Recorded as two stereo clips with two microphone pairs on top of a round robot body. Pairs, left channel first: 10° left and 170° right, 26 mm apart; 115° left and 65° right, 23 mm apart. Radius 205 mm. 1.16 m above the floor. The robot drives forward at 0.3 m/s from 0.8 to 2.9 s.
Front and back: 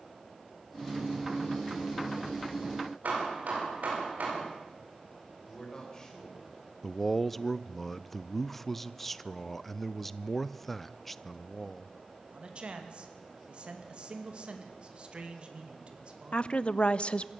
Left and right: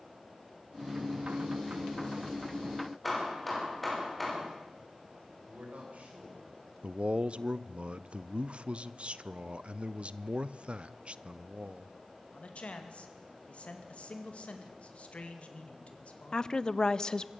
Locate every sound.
3.0 s hammering: 155° right, 5 m
5.5 s a man speaking: 50° right, 5.5 m
6.8 s a man speaking: 60° right, 0.8 m
12.3 s a man speaking: 145° left, 2.5 m
16.3 s a woman speaking: 55° left, 0.6 m